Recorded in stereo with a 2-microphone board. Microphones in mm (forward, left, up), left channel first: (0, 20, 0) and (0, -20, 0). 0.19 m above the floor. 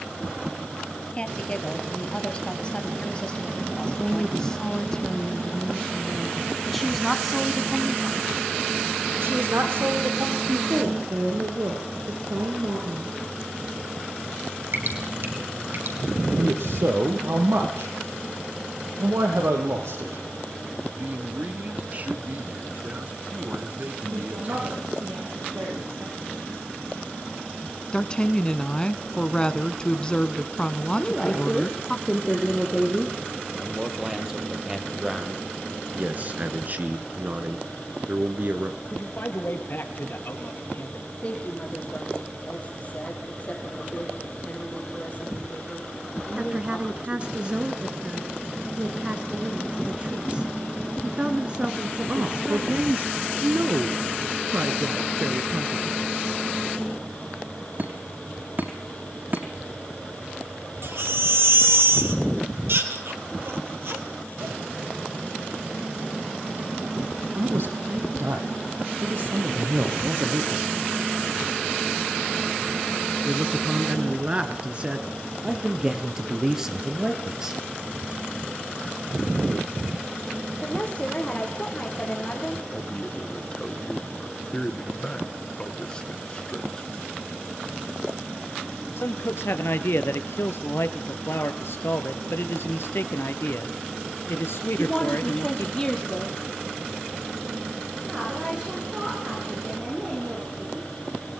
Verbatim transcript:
Can't be given when other stuff is having consistently possible. Solitary. She was not solely dependent on it. She was not solely dependent on food. They're in the wood. The stone mountain. And if so, how much? And why have I lost it? The ingredients should be used as pure as they can be obtained. D'Artagnan and I, or rather, to observe the chronological order, talked in their little baby. One more glance over the pantry ground. Yes, added she, nodding. There will be a room. Could you find a way back to the outlook? Thank you, Mother Darling, Elsie said, except for the big tenderly caressing paper. After having passed the zone with her, he had passed over to other troops. He found himself in such a state. No, cried Ralph very confidently. We looked upon them and we laughed and said, I've been getting to believe something like this. But no sooner had I put my foot in London, albeit a retaliation must clearly be back, how this thing strikes me. Some cooks have an idea that it kills the life of the flour to scald it, but it is a mistaken idea. It is sweeter for it. You wanted me twenty years ago.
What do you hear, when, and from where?
1.1 s a woman speaking: 25° left (ahead or behind), 3.5 m
4.0 s a woman speaking: 15° left (ahead or behind), 1.8 m
6.7 s a woman speaking: centre (ahead or behind), 1.8 m
9.1 s a woman speaking: 60° right (ahead or behind), 7.5 m
10.5 s a woman speaking: 55° right (ahead or behind), 7.5 m
14.7 s dripping: 55° right (ahead or behind), 3.5 m
16.4 s a man speaking: 80° right, 8 m
20.9 s a man speaking: 40° right (ahead or behind), 2.5 m
24.1 s a woman speaking: 65° right (ahead or behind), 10 m
27.9 s a woman speaking: 20° left (ahead or behind), 1.5 m
31.0 s a woman speaking: 5° left (ahead or behind), 4.5 m
33.6 s a man speaking: 10° right (ahead or behind), 4.5 m
35.9 s a man speaking: 40° right (ahead or behind), 3 m
38.9 s a man speaking: 50° left (ahead or behind), 4 m
41.2 s a woman speaking: 35° left (ahead or behind), 7.5 m
46.4 s a woman speaking: 25° right (ahead or behind), 2.5 m
52.1 s a woman speaking: 45° right (ahead or behind), 2.5 m
57.8 s hammering: 50° right (ahead or behind), 5 m
60.8 s a baby crying: 65° right (ahead or behind), 3 m
67.3 s a man speaking: 75° right (ahead or behind), 6.5 m
73.2 s a man speaking: 25° right (ahead or behind), 3 m
75.4 s a man speaking: 15° right (ahead or behind), 3.5 m
80.6 s a woman speaking: 30° left (ahead or behind), 8 m
82.7 s a man speaking: 20° left (ahead or behind), 3 m
89.0 s a man speaking: 65° left (ahead or behind), 3 m
94.8 s a woman speaking: 20° left (ahead or behind), 6.5 m
98.0 s a woman speaking: 20° right (ahead or behind), 9.5 m